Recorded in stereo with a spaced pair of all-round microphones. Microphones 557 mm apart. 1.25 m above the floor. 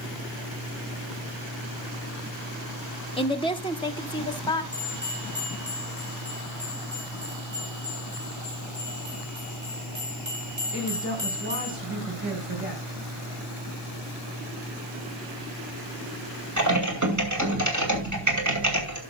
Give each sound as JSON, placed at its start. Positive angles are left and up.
{"t": 3.2, "sound": "a woman speaking", "side_deg": 10, "distance_m": 1.1}
{"t": 4.7, "sound": "a bell", "side_deg": -20, "distance_m": 7.5}
{"t": 10.7, "sound": "a woman speaking", "side_deg": -85, "distance_m": 5.0}
{"t": 16.6, "sound": "typing on a keyboard", "side_deg": -30, "distance_m": 3.0}